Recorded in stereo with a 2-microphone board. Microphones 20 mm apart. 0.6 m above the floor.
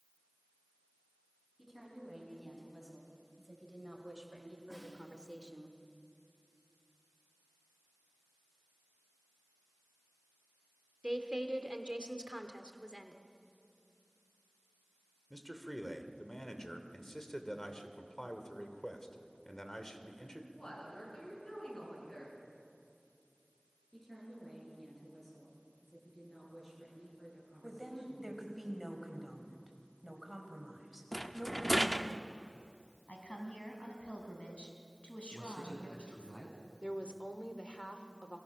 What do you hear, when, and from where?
1.6 s a woman speaking: 15° right (ahead or behind), 6 m; by 5.7 s 45° right (ahead or behind), 1.9 m
4.7 s a snare drum: 15° left (ahead or behind), 9 m
11.0 s a woman speaking: 55° right (ahead or behind), 1.7 m
15.3 s a man speaking: 30° left (ahead or behind), 2 m
20.5 s a woman speaking: 35° left (ahead or behind), 8.5 m
23.9 s a woman speaking: 5° left (ahead or behind), 9.5 m
27.6 s a woman speaking: 10° right (ahead or behind), 3.5 m
31.1 s a rattle: 5° left (ahead or behind), 0.8 m
33.1 s a woman speaking: 75° left (ahead or behind), 4 m
35.3 s a man speaking: 70° left (ahead or behind), 4.5 m
36.8 s a woman speaking: 65° left (ahead or behind), 1.9 m